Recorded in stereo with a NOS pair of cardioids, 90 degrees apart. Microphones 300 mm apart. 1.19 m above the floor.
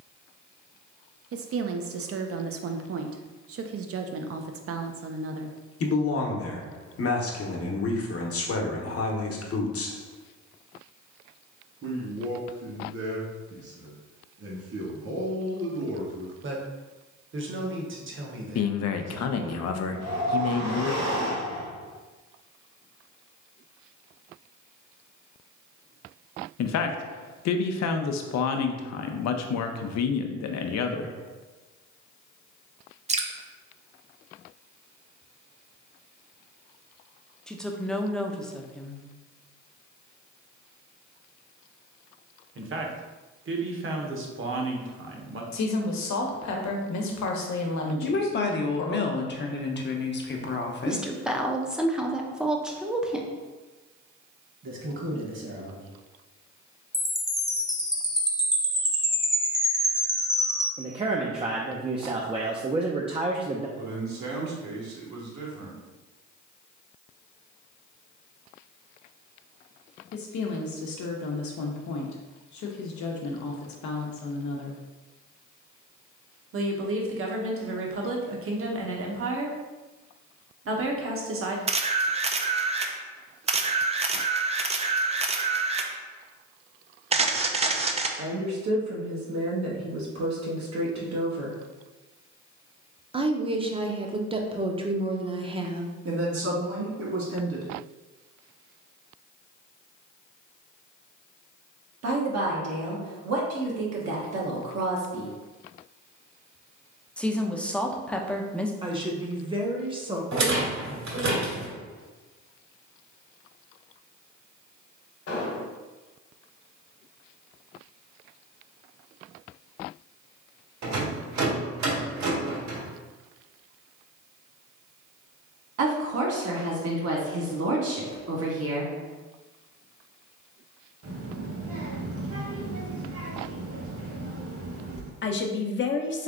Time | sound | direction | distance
1.3 | a woman speaking | 50° right | 0.7 m
5.8 | a man speaking | 50° left | 1.1 m
11.8 | a man speaking | 50° right | 1.8 m
16.4 | a man speaking | 40° right | 1.2 m
18.6 | a man speaking | 60° left | 0.6 m
19.9 | a whoosh | 70° right | 1.9 m
26.6 | a man speaking | 65° left | 0.6 m
33.1 | dripping | 25° right | 0.7 m
37.5 | a woman speaking | straight ahead | 0.7 m
42.5 | a man speaking | 45° right | 1.1 m
45.5 | a woman speaking | 70° left | 1.0 m
48.0 | a woman speaking | 40° left | 0.9 m
50.9 | a woman speaking | 5° right | 0.7 m
54.6 | a man speaking | 40° right | 1.5 m
56.9 | a chime | straight ahead | 1.0 m
60.8 | a man speaking | 20° right | 0.6 m
63.8 | a man speaking | 65° right | 1.7 m
70.1 | a woman speaking | 70° left | 0.8 m
76.5 | a woman speaking | 45° right | 1.1 m
81.7 | a camera shutter | 20° right | 0.5 m
88.2 | a woman speaking | 65° right | 1.0 m
93.1 | a woman speaking | 20° right | 0.8 m
96.0 | a woman speaking | 50° right | 1.8 m
102.0 | a woman speaking | 60° right | 1.2 m
107.2 | a woman speaking | 5° left | 0.6 m
108.8 | a woman speaking | 15° right | 1.0 m
110.3 | a rattle | 65° right | 2.0 m
115.3 | an explosion | 55° left | 1.3 m
120.8 | a rattle | 65° right | 1.8 m
125.8 | a woman speaking | 55° right | 1.9 m
131.0 | a child speaking | 50° right | 1.6 m
135.2 | a woman speaking | 40° left | 0.8 m